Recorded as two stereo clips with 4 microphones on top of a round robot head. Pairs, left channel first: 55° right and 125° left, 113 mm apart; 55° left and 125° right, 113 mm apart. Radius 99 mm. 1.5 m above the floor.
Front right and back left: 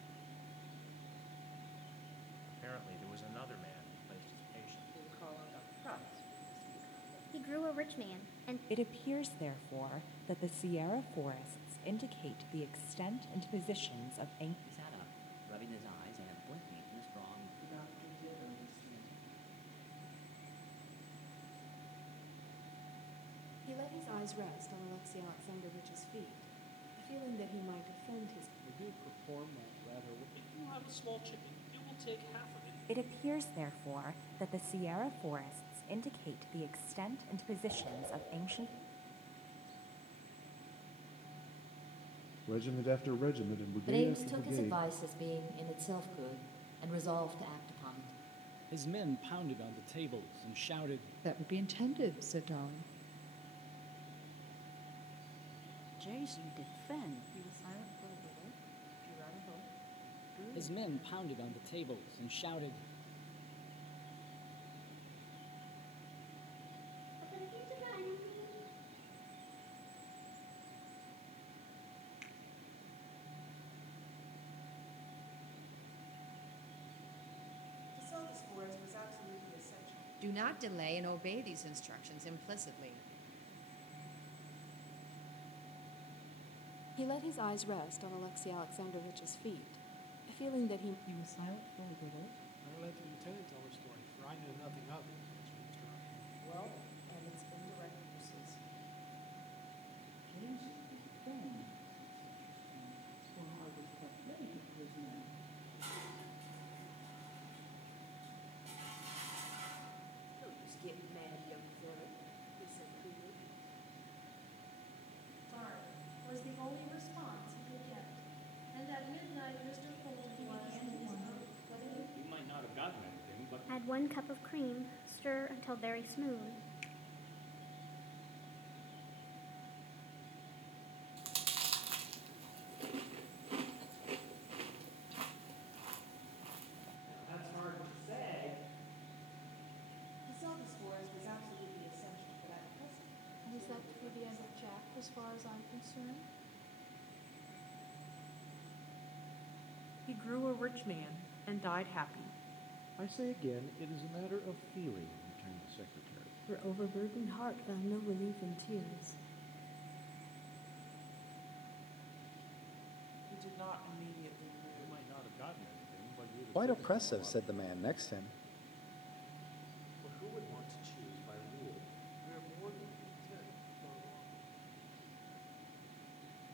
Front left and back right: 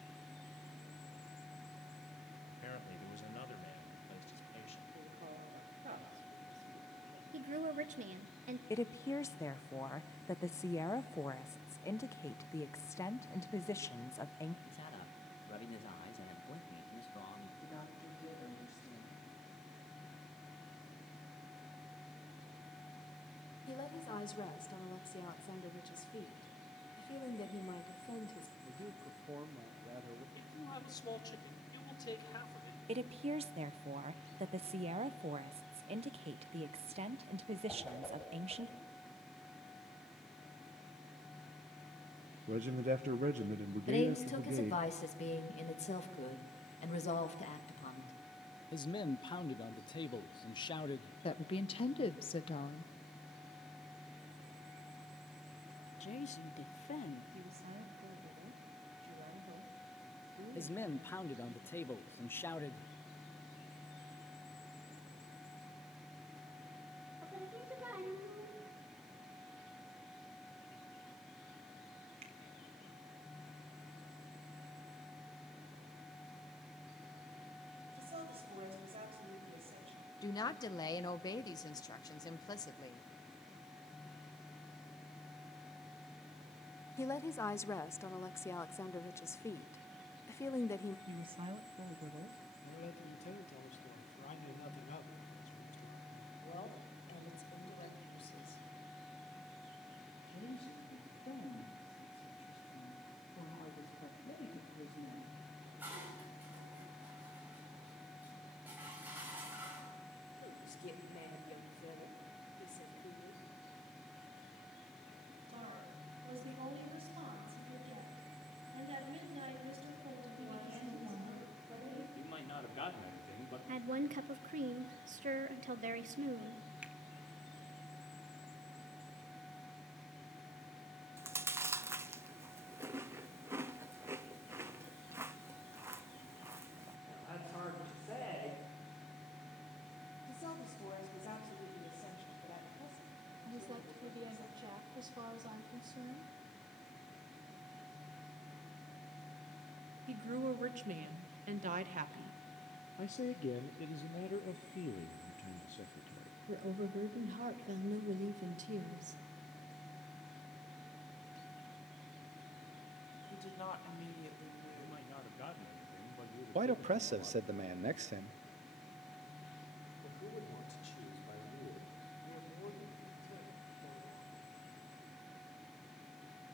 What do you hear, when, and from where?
2.5 s a man speaking: 60° left, 1.1 m; by 4.8 s 20° left, 2.5 m
4.9 s a woman speaking: 145° right, 3.5 m
7.3 s a woman speaking: 130° right, 1.4 m
8.7 s a woman speaking: 15° right, 0.6 m
14.7 s a man speaking: 95° left, 1.4 m
17.6 s a woman speaking: 120° left, 3 m
23.7 s a woman speaking: 105° left, 2 m
28.6 s a man speaking: 170° left, 1.1 m
30.4 s a man speaking: 5° right, 2 m
32.9 s a woman speaking: 165° right, 0.8 m
37.7 s a whoosh: 135° left, 8 m
42.5 s a man speaking: 105° right, 0.7 m
43.9 s a woman speaking: 80° left, 2.5 m
48.7 s a man speaking: 105° left, 0.8 m
51.2 s a woman speaking: 95° left, 0.9 m
56.0 s a woman speaking: 40° left, 0.9 m
57.3 s a woman speaking: 155° right, 2.5 m
60.5 s a man speaking: 15° right, 0.7 m
67.2 s singing: 155° left, 2.0 m
72.2 s a finger snap: 150° right, 3.5 m
78.0 s a woman speaking: 165° right, 7 m
80.2 s a woman speaking: 115° left, 1.0 m
87.0 s a woman speaking: 15° right, 0.7 m
91.1 s a woman speaking: 80° right, 1.0 m
92.6 s a man speaking: 40° left, 2.0 m
96.4 s a woman speaking: 15° left, 3.5 m
100.3 s a woman speaking: 95° left, 3.5 m
105.6 s dishes clattering: 160° left, 7 m
110.4 s a woman speaking: 50° left, 5 m
115.5 s a woman speaking: 170° right, 9 m
120.4 s a woman speaking: 165° left, 8 m
122.2 s a man speaking: 95° left, 3.5 m
123.7 s a woman speaking: 125° right, 1.4 m
126.8 s a finger snap: 45° right, 1.3 m
131.2 s chewing: 165° left, 0.6 m
137.1 s a woman speaking: 130° left, 5.5 m
140.3 s a woman speaking: 105° left, 4 m
143.4 s a woman speaking: straight behind, 2.5 m
150.1 s a woman speaking: 125° right, 1.5 m
153.0 s a man speaking: 50° left, 0.8 m
156.5 s a woman speaking: 125° right, 1.7 m
163.3 s a woman speaking: 85° left, 3 m
164.7 s a man speaking: 15° left, 1.3 m
166.6 s a man speaking: 105° right, 0.7 m
170.0 s a man speaking: 30° left, 5 m
172.2 s a man speaking: 40° left, 4 m